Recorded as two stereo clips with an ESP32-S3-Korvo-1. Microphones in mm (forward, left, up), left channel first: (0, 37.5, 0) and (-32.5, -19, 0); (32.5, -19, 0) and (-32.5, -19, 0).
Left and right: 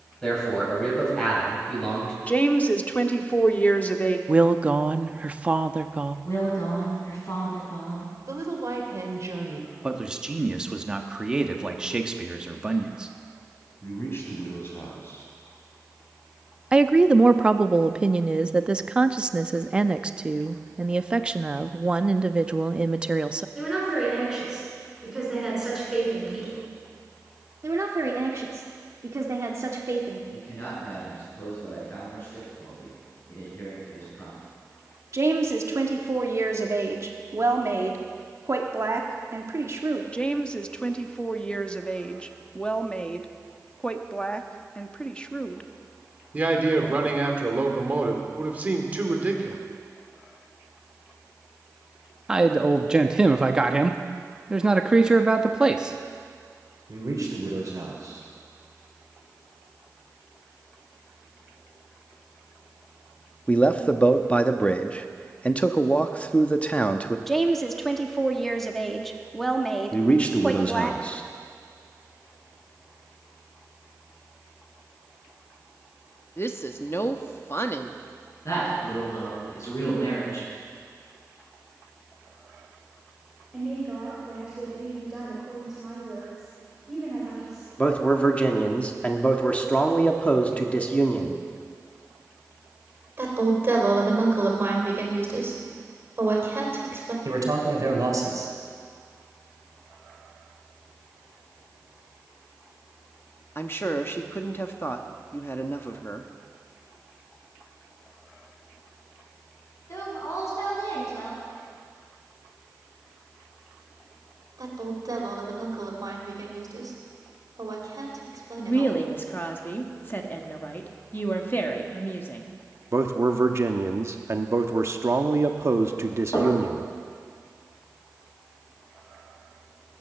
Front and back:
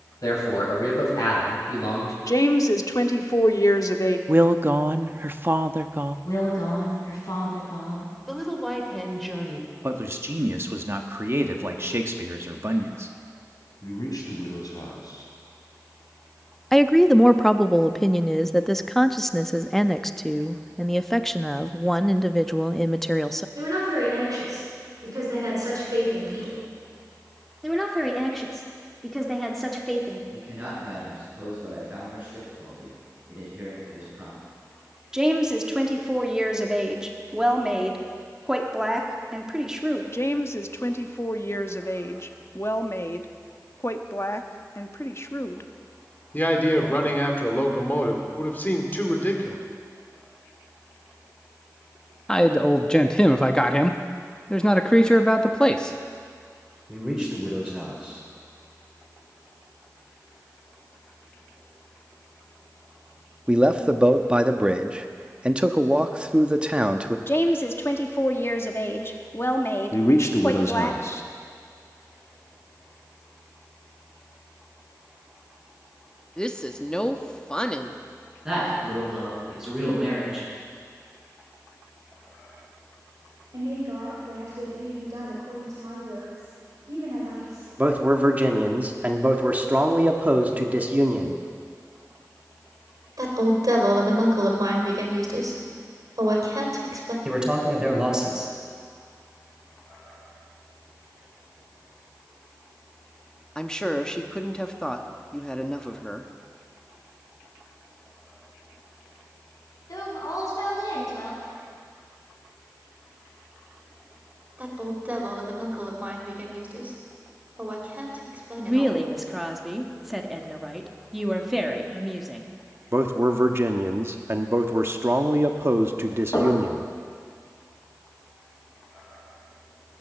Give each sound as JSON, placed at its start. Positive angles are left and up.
{"t": 0.2, "sound": "a man speaking", "azimuth_deg": -15, "distance_m": 4.5}
{"t": 2.3, "sound": "a woman speaking", "azimuth_deg": -5, "distance_m": 1.2}
{"t": 4.3, "sound": "a woman speaking", "azimuth_deg": -170, "distance_m": 0.6}
{"t": 6.2, "sound": "a woman speaking", "azimuth_deg": 25, "distance_m": 6.0}
{"t": 8.3, "sound": "a woman speaking", "azimuth_deg": -90, "distance_m": 2.5}
{"t": 9.8, "sound": "a man speaking", "azimuth_deg": 170, "distance_m": 1.1}
{"t": 13.8, "sound": "a man speaking", "azimuth_deg": 10, "distance_m": 3.5}
{"t": 16.7, "sound": "a woman speaking", "azimuth_deg": -80, "distance_m": 0.5}
{"t": 23.6, "sound": "a woman speaking", "azimuth_deg": 155, "distance_m": 7.0}
{"t": 27.6, "sound": "a woman speaking", "azimuth_deg": -90, "distance_m": 1.3}
{"t": 30.3, "sound": "a man speaking", "azimuth_deg": 115, "distance_m": 8.0}
{"t": 35.1, "sound": "a woman speaking", "azimuth_deg": -105, "distance_m": 1.6}
{"t": 40.1, "sound": "a woman speaking", "azimuth_deg": -5, "distance_m": 0.9}
{"t": 46.3, "sound": "a man speaking", "azimuth_deg": -55, "distance_m": 2.0}
{"t": 52.3, "sound": "a man speaking", "azimuth_deg": -60, "distance_m": 0.6}
{"t": 56.9, "sound": "a man speaking", "azimuth_deg": -85, "distance_m": 2.5}
{"t": 63.5, "sound": "a man speaking", "azimuth_deg": 115, "distance_m": 0.8}
{"t": 67.3, "sound": "a woman speaking", "azimuth_deg": -25, "distance_m": 1.3}
{"t": 69.9, "sound": "a man speaking", "azimuth_deg": -5, "distance_m": 1.1}
{"t": 76.4, "sound": "a woman speaking", "azimuth_deg": 70, "distance_m": 0.9}
{"t": 78.5, "sound": "a man speaking", "azimuth_deg": 100, "distance_m": 8.5}
{"t": 83.5, "sound": "a woman speaking", "azimuth_deg": 160, "distance_m": 3.5}
{"t": 87.8, "sound": "a man speaking", "azimuth_deg": 125, "distance_m": 1.5}
{"t": 93.2, "sound": "a woman speaking", "azimuth_deg": -170, "distance_m": 3.5}
{"t": 97.2, "sound": "a man speaking", "azimuth_deg": -100, "distance_m": 3.5}
{"t": 103.5, "sound": "a man speaking", "azimuth_deg": 70, "distance_m": 1.0}
{"t": 109.9, "sound": "a woman speaking", "azimuth_deg": 20, "distance_m": 6.0}
{"t": 114.6, "sound": "a woman speaking", "azimuth_deg": -115, "distance_m": 2.5}
{"t": 118.6, "sound": "a woman speaking", "azimuth_deg": 95, "distance_m": 1.4}
{"t": 122.9, "sound": "a man speaking", "azimuth_deg": -145, "distance_m": 1.0}
{"t": 126.3, "sound": "knocking", "azimuth_deg": 35, "distance_m": 4.5}